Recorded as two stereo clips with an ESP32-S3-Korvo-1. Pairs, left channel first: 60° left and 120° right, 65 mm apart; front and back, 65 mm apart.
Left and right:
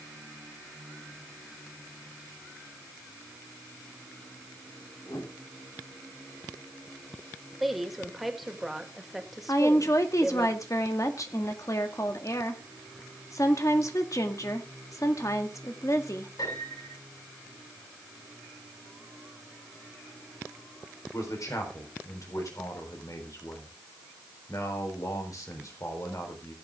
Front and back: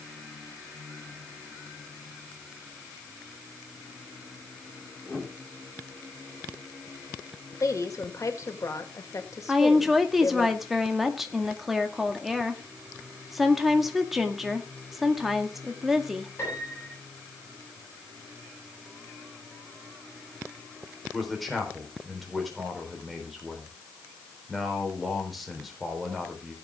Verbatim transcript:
Ladies, when pipes are brought, a set to school. I enjoyed these rides very much in the clear, cold air. Sometimes with Ginger, sometimes with Lizzie. It was the chapel into which Otto had made his way, now long since fallen out of view.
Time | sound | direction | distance
5.1 | a whoosh | 75° left | 3 m
7.6 | a woman speaking | 35° right | 2 m
9.5 | a woman speaking | 95° left | 1.8 m
16.4 | a piano | 50° left | 9 m
21.1 | a man speaking | 90° left | 4 m